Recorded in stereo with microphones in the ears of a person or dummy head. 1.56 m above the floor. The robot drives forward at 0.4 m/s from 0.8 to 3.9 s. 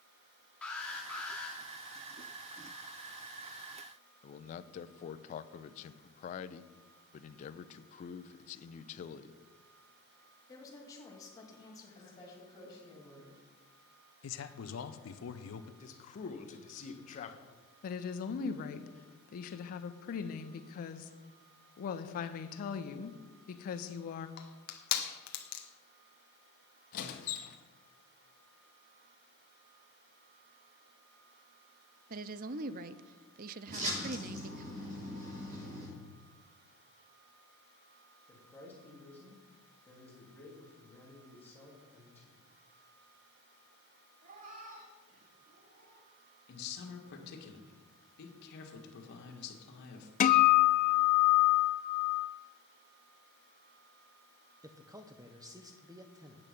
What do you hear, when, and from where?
0.6 s an alarm: 10° left (ahead or behind), 2.5 m
4.2 s a man speaking: 45° left (ahead or behind), 0.7 m
10.5 s a woman speaking: 20° left (ahead or behind), 2.5 m
11.9 s a woman speaking: 20° left (ahead or behind), 5 m
14.2 s a man speaking: 75° left (ahead or behind), 1.0 m
15.8 s a man speaking: 45° left (ahead or behind), 1.2 m
17.8 s a woman speaking: 55° left (ahead or behind), 0.9 m
24.4 s crushing: 60° left (ahead or behind), 1.1 m
26.9 s a squeak: 55° left (ahead or behind), 1.3 m
32.1 s a woman speaking: 50° right (ahead or behind), 0.6 m
33.7 s a splash: 50° right (ahead or behind), 5 m
38.3 s a man speaking: 10° left (ahead or behind), 3 m
44.2 s a cat meowing: 45° right (ahead or behind), 1.7 m
46.5 s a man speaking: 65° left (ahead or behind), 2 m
50.2 s a guitar: 45° left (ahead or behind), 0.5 m
54.6 s a man speaking: 20° right (ahead or behind), 1.0 m